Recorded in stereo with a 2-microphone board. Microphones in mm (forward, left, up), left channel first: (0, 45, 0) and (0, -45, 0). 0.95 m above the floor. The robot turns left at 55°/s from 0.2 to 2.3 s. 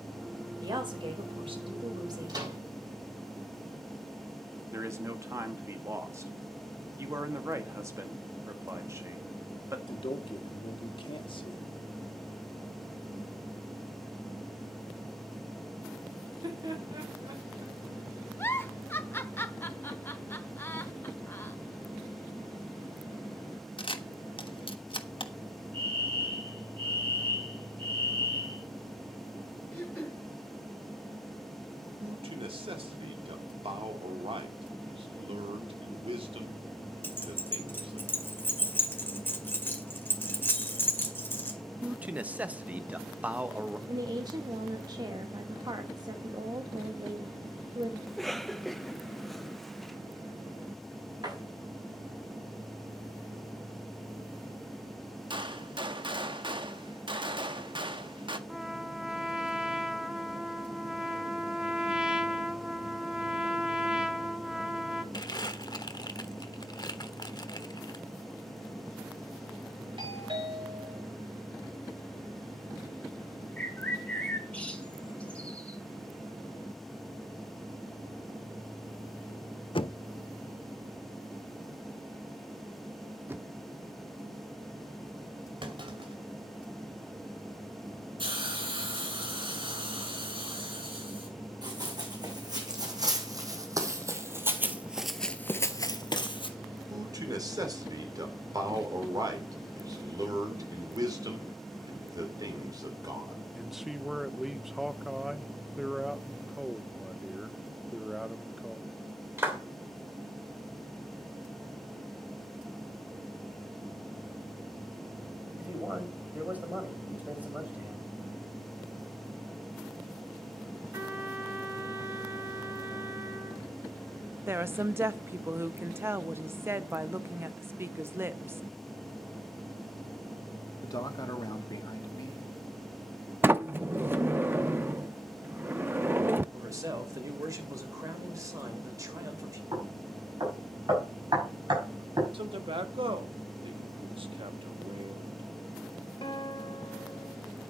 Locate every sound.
0.6 s a woman speaking: 50° right, 4.5 m; by 2.4 s 140° right, 4.5 m
2.3 s a microwave: 50° right (ahead or behind), 5.5 m
4.7 s a man speaking: 30° right (ahead or behind), 1.8 m
9.9 s a man speaking: 70° left (ahead or behind), 2.0 m
16.2 s laughter: 45° right (ahead or behind), 3 m
18.4 s a giggle: 25° left (ahead or behind), 1.1 m
23.8 s a camera shutter: 70° left (ahead or behind), 1.2 m
25.7 s a fire alarm: 70° right (ahead or behind), 6 m
29.7 s throat clearing: 15° left (ahead or behind), 4.5 m
32.0 s a man speaking: 80° right, 2 m
37.0 s keys jangling: 25° left (ahead or behind), 2 m
41.8 s a man speaking: 15° right (ahead or behind), 1.0 m
43.9 s a woman speaking: 45° right (ahead or behind), 1.4 m
48.1 s a cough: centre (ahead or behind), 0.5 m
51.2 s a door slam: 50° right (ahead or behind), 5.5 m
55.3 s a gunshot: 60° right (ahead or behind), 1.1 m
58.5 s a trumpet: 10° right (ahead or behind), 1.1 m
65.1 s crumpling: 50° left (ahead or behind), 1.0 m
70.0 s a doorbell: 65° right (ahead or behind), 6.5 m
73.6 s a bird: 15° left (ahead or behind), 3 m
79.8 s knocking: 70° left (ahead or behind), 0.5 m
83.3 s knocking: 25° right (ahead or behind), 0.5 m
85.6 s a clunk: 65° right (ahead or behind), 2.5 m
88.2 s a hiss: 65° right (ahead or behind), 5.5 m
91.6 s running footsteps: 50° right (ahead or behind), 5.5 m; by 96.6 s 65° left (ahead or behind), 1.9 m
96.9 s a man speaking: 45° right (ahead or behind), 3.5 m
103.5 s a man speaking: 5° right (ahead or behind), 0.6 m
109.4 s a clap: 25° right (ahead or behind), 3.5 m
115.6 s a man speaking: 20° right (ahead or behind), 4 m
120.9 s a trumpet: 30° right (ahead or behind), 3 m
124.5 s a woman speaking: 25° right (ahead or behind), 0.7 m
130.8 s a man speaking: 45° left (ahead or behind), 2 m
133.4 s a sliding door: 25° right (ahead or behind), 0.6 m
136.5 s a man speaking: 35° right (ahead or behind), 3 m
139.7 s knocking: 55° right (ahead or behind), 5.5 m
142.3 s a man speaking: 70° right (ahead or behind), 1.5 m
146.2 s a guitar: 65° left (ahead or behind), 1.6 m